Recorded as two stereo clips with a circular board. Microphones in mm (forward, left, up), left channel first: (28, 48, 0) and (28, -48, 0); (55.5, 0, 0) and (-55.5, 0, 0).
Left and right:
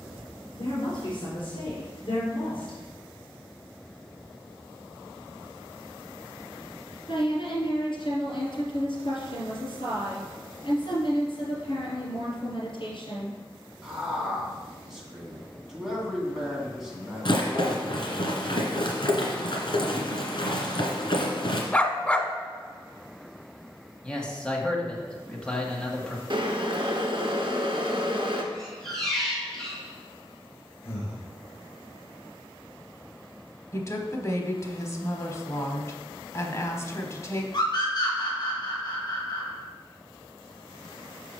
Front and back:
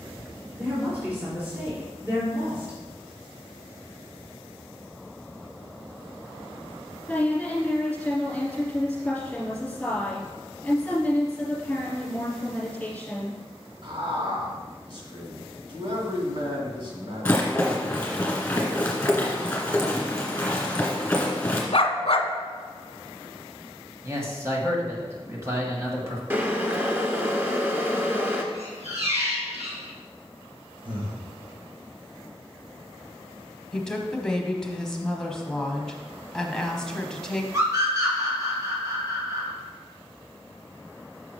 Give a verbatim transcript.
There must be some mistake. There must. Diana and Mary's general answer to his question was a sigh, and some minutes of apparently mournful meditation. Ah, screaming. To every man his man. Yes, I heard of it, replied another pro. He took the baby to his mother's lodge and asked her to take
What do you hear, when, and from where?
0.5 s a woman speaking: 110° left, 3.5 m
7.1 s a woman speaking: 80° left, 2.5 m
13.8 s a man speaking: 170° right, 2 m
17.2 s a rattle: 75° left, 1.9 m
21.7 s a dog barking: 15° left, 0.6 m
24.0 s a man speaking: 160° left, 1.5 m
26.3 s boiling: 110° right, 1.0 m
28.5 s a squeak: 175° left, 2.0 m
30.9 s breathing: 150° left, 2 m
33.7 s a woman speaking: 80° left, 1.1 m
37.5 s a scream: 120° left, 3.5 m